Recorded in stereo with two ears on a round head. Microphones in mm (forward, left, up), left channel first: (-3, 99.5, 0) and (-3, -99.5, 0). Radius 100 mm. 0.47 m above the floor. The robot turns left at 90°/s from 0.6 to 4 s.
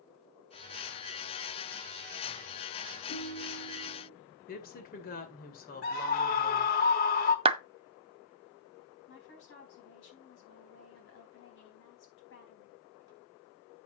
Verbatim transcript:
Bibbs had forgotten himself long ago. My first observation was by way of opening a masked battery.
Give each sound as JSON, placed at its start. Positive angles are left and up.
{"t": 3.1, "sound": "a ringtone", "azimuth_deg": 115, "distance_m": 4.0}
{"t": 4.5, "sound": "a woman speaking", "side_deg": 40, "distance_m": 2.0}
{"t": 5.8, "sound": "a scream", "side_deg": 40, "distance_m": 1.2}
{"t": 7.5, "sound": "a clap", "side_deg": -25, "distance_m": 0.5}
{"t": 9.1, "sound": "a woman speaking", "side_deg": 55, "distance_m": 3.5}